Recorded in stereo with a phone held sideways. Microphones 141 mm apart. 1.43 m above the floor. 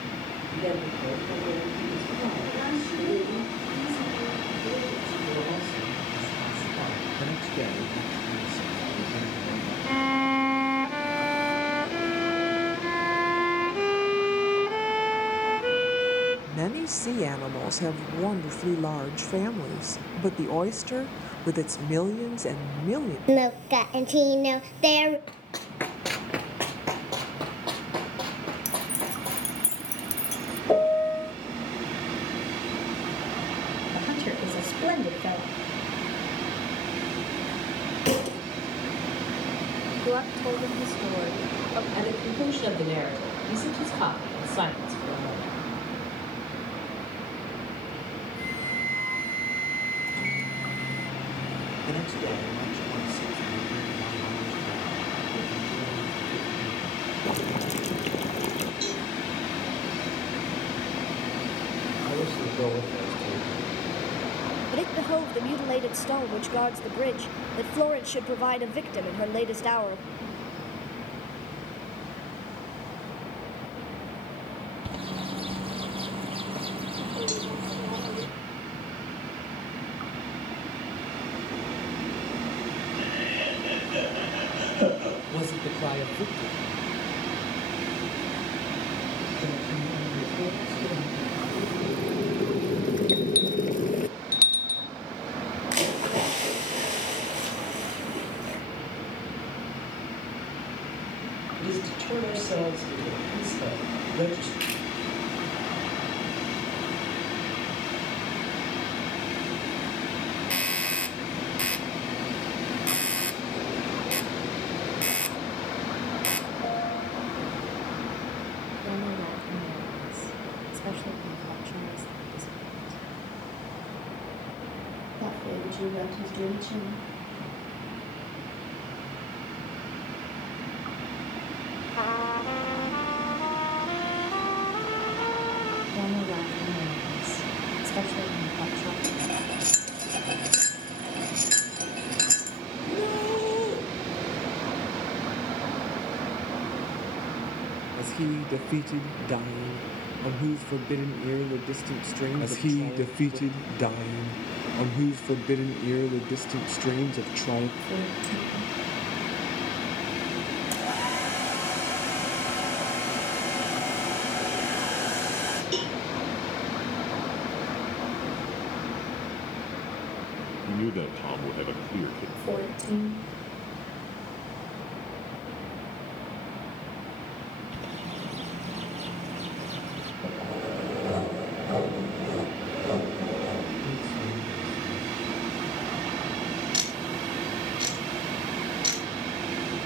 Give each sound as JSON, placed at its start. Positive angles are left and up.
{"t": 0.5, "sound": "a woman speaking", "side_deg": -65, "distance_m": 5.5}
{"t": 2.4, "sound": "a woman speaking", "side_deg": -75, "distance_m": 5.5}
{"t": 5.3, "sound": "a man speaking", "side_deg": -70, "distance_m": 6.0}
{"t": 7.2, "sound": "a man speaking", "side_deg": 80, "distance_m": 1.0}
{"t": 9.9, "sound": "a violin", "side_deg": -5, "distance_m": 0.9}
{"t": 16.5, "sound": "a woman speaking", "side_deg": 20, "distance_m": 0.7}
{"t": 23.3, "sound": "singing", "side_deg": -55, "distance_m": 0.6}
{"t": 25.3, "sound": "running footsteps", "side_deg": 35, "distance_m": 1.7}
{"t": 28.6, "sound": "keys jangling", "side_deg": 45, "distance_m": 1.0}
{"t": 30.7, "sound": "a piano", "side_deg": 15, "distance_m": 0.5}
{"t": 33.9, "sound": "a woman speaking", "side_deg": -70, "distance_m": 2.0}
{"t": 38.0, "sound": "a thud", "side_deg": 50, "distance_m": 4.5}
{"t": 40.0, "sound": "a woman speaking", "side_deg": -25, "distance_m": 1.2}
{"t": 41.9, "sound": "a woman speaking", "side_deg": -45, "distance_m": 6.0}
{"t": 48.4, "sound": "a flute", "side_deg": -65, "distance_m": 6.5}
{"t": 50.1, "sound": "a microwave", "side_deg": 75, "distance_m": 2.5}
{"t": 51.9, "sound": "a man speaking", "side_deg": 40, "distance_m": 3.5}
{"t": 57.2, "sound": "boiling", "side_deg": 50, "distance_m": 0.7}
{"t": 58.8, "sound": "a cowbell", "side_deg": -45, "distance_m": 10.0}
{"t": 62.1, "sound": "a man speaking", "side_deg": 35, "distance_m": 4.0}
{"t": 64.7, "sound": "a woman speaking", "side_deg": 50, "distance_m": 0.6}
{"t": 74.8, "sound": "a bird", "side_deg": -40, "distance_m": 0.8}
{"t": 77.3, "sound": "a cowbell", "side_deg": -60, "distance_m": 2.0}
{"t": 83.0, "sound": "laughter", "side_deg": -65, "distance_m": 3.0}
{"t": 85.3, "sound": "a man speaking", "side_deg": 40, "distance_m": 1.8}
{"t": 89.3, "sound": "a woman speaking", "side_deg": -80, "distance_m": 6.5}
{"t": 91.5, "sound": "boiling", "side_deg": 65, "distance_m": 0.6}
{"t": 93.1, "sound": "a bell", "side_deg": 75, "distance_m": 0.9}
{"t": 95.7, "sound": "a splash", "side_deg": -60, "distance_m": 6.0}
{"t": 101.6, "sound": "a man speaking", "side_deg": -40, "distance_m": 8.5}
{"t": 104.6, "sound": "a camera shutter", "side_deg": -70, "distance_m": 5.5}
{"t": 110.5, "sound": "a doorbell", "side_deg": 10, "distance_m": 0.6}
{"t": 116.6, "sound": "a piano", "side_deg": 70, "distance_m": 1.0}
{"t": 118.8, "sound": "a woman speaking", "side_deg": -60, "distance_m": 1.3}
{"t": 125.2, "sound": "a woman speaking", "side_deg": -70, "distance_m": 8.5}
{"t": 132.0, "sound": "a trumpet", "side_deg": 35, "distance_m": 0.8}
{"t": 135.9, "sound": "a woman speaking", "side_deg": -20, "distance_m": 2.5}
{"t": 139.0, "sound": "cutlery clinking", "side_deg": -65, "distance_m": 1.3}
{"t": 142.8, "sound": "a shout", "side_deg": 50, "distance_m": 5.0}
{"t": 148.0, "sound": "a man speaking", "side_deg": -65, "distance_m": 0.7}
{"t": 152.4, "sound": "a man speaking", "side_deg": 70, "distance_m": 0.7}
{"t": 157.8, "sound": "a woman speaking", "side_deg": -65, "distance_m": 3.0}
{"t": 160.7, "sound": "a hair dryer", "side_deg": 15, "distance_m": 3.0}
{"t": 165.7, "sound": "a cowbell", "side_deg": -50, "distance_m": 1.7}
{"t": 170.7, "sound": "a man speaking", "side_deg": 50, "distance_m": 0.6}
{"t": 172.4, "sound": "a woman speaking", "side_deg": -20, "distance_m": 7.5}
{"t": 177.7, "sound": "a bird", "side_deg": -50, "distance_m": 0.8}
{"t": 180.2, "sound": "sawing", "side_deg": -25, "distance_m": 6.5}
{"t": 183.8, "sound": "a man speaking", "side_deg": -25, "distance_m": 6.0}
{"t": 186.7, "sound": "ticking", "side_deg": -35, "distance_m": 2.5}